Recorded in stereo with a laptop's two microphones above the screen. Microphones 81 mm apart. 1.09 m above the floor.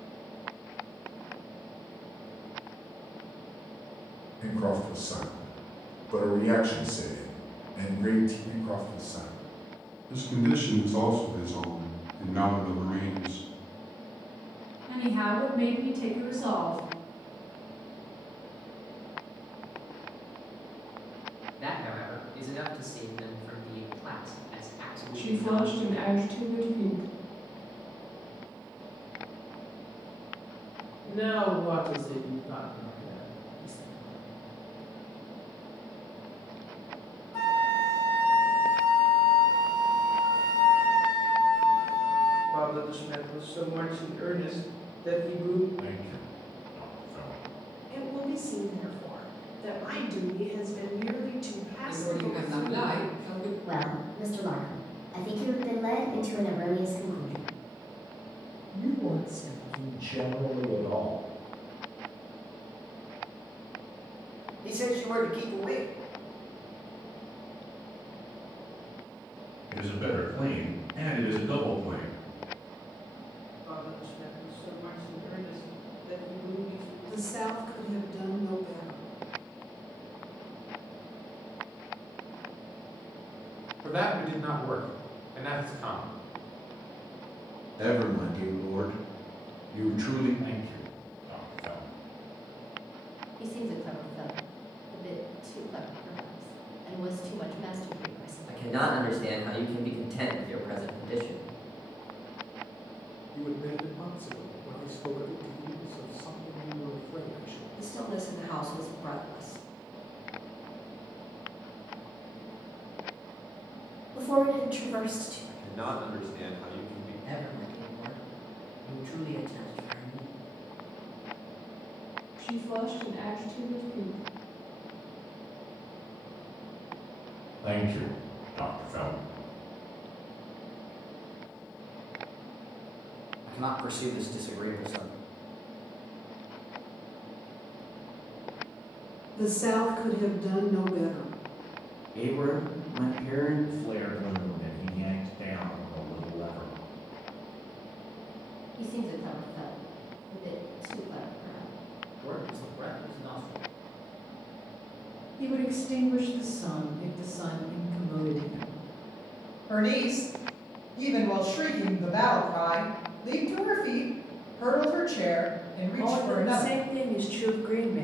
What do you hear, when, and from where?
4.4 s a man speaking: 30° left (ahead or behind), 0.7 m
8.5 s a man speaking: 35° right (ahead or behind), 1.4 m
10.1 s a man speaking: 25° right (ahead or behind), 0.7 m
14.9 s a woman speaking: 60° right (ahead or behind), 1.4 m
21.6 s a man speaking: 20° right (ahead or behind), 0.8 m
25.1 s a woman speaking: 20° right (ahead or behind), 0.9 m
31.0 s a woman speaking: 15° left (ahead or behind), 0.7 m
37.3 s a flute: 30° left (ahead or behind), 1.0 m
42.5 s a woman speaking: 60° right (ahead or behind), 1.3 m
45.8 s a man speaking: 25° right (ahead or behind), 1.3 m
47.9 s a woman speaking: centre (ahead or behind), 0.9 m
51.9 s a man speaking: 80° right, 1.2 m
53.6 s a woman speaking: 30° right (ahead or behind), 1.2 m
58.7 s a man speaking: 55° right (ahead or behind), 1.6 m
64.6 s a man speaking: 15° right (ahead or behind), 0.6 m
69.7 s a man speaking: 55° right (ahead or behind), 1.4 m
73.7 s a woman speaking: 50° right (ahead or behind), 1.0 m
77.1 s a woman speaking: centre (ahead or behind), 0.6 m
83.8 s a man speaking: 15° right (ahead or behind), 0.7 m
87.8 s a man speaking: 60° right (ahead or behind), 0.8 m
90.4 s a man speaking: 45° right (ahead or behind), 1.3 m
93.4 s a woman speaking: 5° right (ahead or behind), 0.8 m
98.5 s a man speaking: 5° right (ahead or behind), 1.2 m
103.3 s a man speaking: 25° left (ahead or behind), 0.5 m
107.8 s a woman speaking: 45° left (ahead or behind), 0.9 m
114.2 s a woman speaking: 15° right (ahead or behind), 0.8 m
115.5 s a man speaking: 15° right (ahead or behind), 0.7 m
117.2 s a man speaking: 25° right (ahead or behind), 1.4 m
122.4 s a woman speaking: 45° right (ahead or behind), 1.3 m
127.6 s a man speaking: 55° right (ahead or behind), 1.3 m
133.5 s a man speaking: 75° right (ahead or behind), 0.5 m
139.3 s a woman speaking: 15° left (ahead or behind), 0.7 m
142.2 s a man speaking: 15° left (ahead or behind), 0.5 m
143.6 s a man speaking: 55° left (ahead or behind), 0.5 m
148.8 s a woman speaking: 55° right (ahead or behind), 1.2 m
152.2 s a man speaking: 75° right (ahead or behind), 0.8 m
155.4 s a woman speaking: 30° right (ahead or behind), 0.7 m
159.7 s a woman speaking: 45° left (ahead or behind), 0.6 m
166.0 s a woman speaking: 20° left (ahead or behind), 0.5 m